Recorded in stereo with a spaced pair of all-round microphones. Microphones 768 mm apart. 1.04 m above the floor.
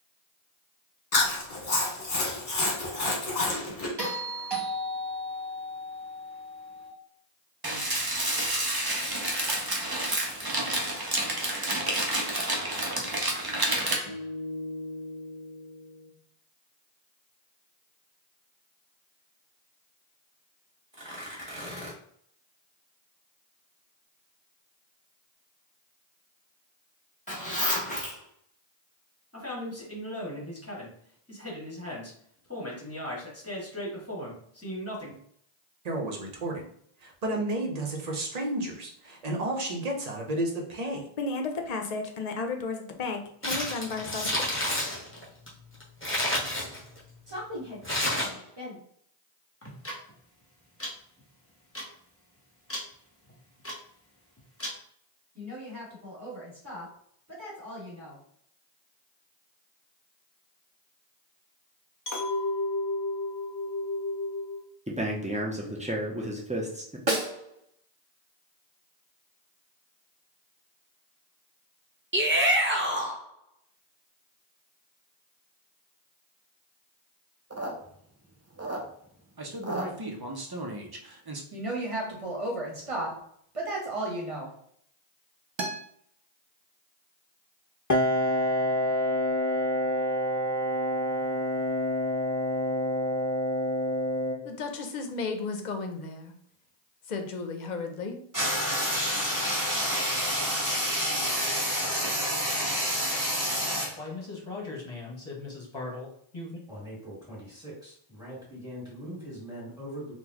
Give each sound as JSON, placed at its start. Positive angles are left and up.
{"t": 1.1, "sound": "chewing", "side_deg": 50, "distance_m": 1.1}
{"t": 4.0, "sound": "a doorbell", "side_deg": -30, "distance_m": 1.4}
{"t": 7.6, "sound": "dishes clattering", "side_deg": -30, "distance_m": 0.7}
{"t": 14.1, "sound": "a guitar", "side_deg": -55, "distance_m": 0.7}
{"t": 20.9, "sound": "tearing paper", "side_deg": -35, "distance_m": 1.3}
{"t": 27.3, "sound": "a zipper", "side_deg": 10, "distance_m": 1.4}
{"t": 29.3, "sound": "a man speaking", "side_deg": 20, "distance_m": 1.3}
{"t": 35.9, "sound": "a man speaking", "side_deg": -60, "distance_m": 0.8}
{"t": 41.2, "sound": "a woman speaking", "side_deg": 60, "distance_m": 0.6}
{"t": 43.4, "sound": "crumpling", "side_deg": 15, "distance_m": 1.0}
{"t": 47.3, "sound": "a woman speaking", "side_deg": -35, "distance_m": 0.9}
{"t": 49.6, "sound": "ticking", "side_deg": 20, "distance_m": 0.8}
{"t": 55.4, "sound": "a woman speaking", "side_deg": -20, "distance_m": 2.0}
{"t": 62.1, "sound": "a clink", "side_deg": 25, "distance_m": 0.8}
{"t": 64.9, "sound": "a man speaking", "side_deg": -10, "distance_m": 0.6}
{"t": 67.1, "sound": "a snare drum", "side_deg": -50, "distance_m": 1.2}
{"t": 72.1, "sound": "a shout", "side_deg": -15, "distance_m": 0.9}
{"t": 77.5, "sound": "a squeak", "side_deg": -20, "distance_m": 0.6}
{"t": 79.4, "sound": "a man speaking", "side_deg": -35, "distance_m": 0.6}
{"t": 81.5, "sound": "a woman speaking", "side_deg": -45, "distance_m": 1.1}
{"t": 85.6, "sound": "a guitar", "side_deg": -40, "distance_m": 0.5}
{"t": 87.9, "sound": "a piano", "side_deg": 25, "distance_m": 0.7}
{"t": 94.5, "sound": "a woman speaking", "side_deg": 70, "distance_m": 0.7}
{"t": 98.3, "sound": "frying", "side_deg": -25, "distance_m": 1.1}
{"t": 104.0, "sound": "a man speaking", "side_deg": 35, "distance_m": 1.1}
{"t": 106.7, "sound": "a man speaking", "side_deg": -5, "distance_m": 2.0}